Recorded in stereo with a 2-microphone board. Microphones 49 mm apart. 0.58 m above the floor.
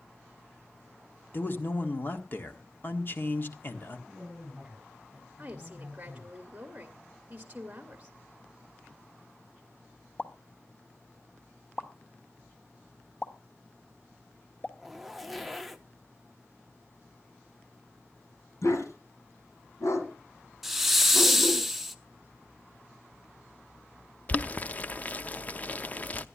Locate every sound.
1.3 s a man speaking: 45° left (ahead or behind), 1.4 m
4.1 s a man speaking: 15° right (ahead or behind), 6.5 m
5.4 s a woman speaking: 25° right (ahead or behind), 1.6 m
10.2 s a pop: 20° left (ahead or behind), 1.0 m
14.8 s a zipper: centre (ahead or behind), 0.9 m
18.6 s a dog barking: 85° left, 2.5 m
20.6 s a hiss: 5° right (ahead or behind), 0.7 m
24.3 s boiling: 30° left (ahead or behind), 0.6 m